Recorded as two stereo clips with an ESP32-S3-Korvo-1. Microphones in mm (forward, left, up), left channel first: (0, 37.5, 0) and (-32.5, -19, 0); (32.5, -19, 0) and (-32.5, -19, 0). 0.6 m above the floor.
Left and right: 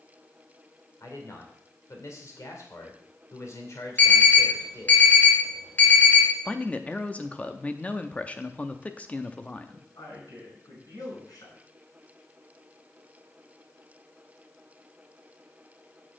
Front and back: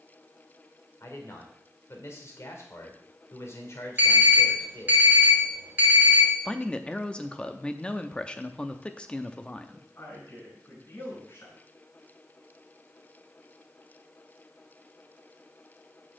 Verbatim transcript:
I did not, but Missus Gaspard, who was in charge downstairs, did. Finding that arrows and club made no impression upon the thick skin of the lion. I did a good deal of shouting.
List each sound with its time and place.
1.0 s a man speaking: 35° left, 2.5 m
4.0 s an alarm: 120° left, 4.5 m
6.5 s a man speaking: 45° left, 0.7 m
10.0 s a man speaking: 50° left, 5 m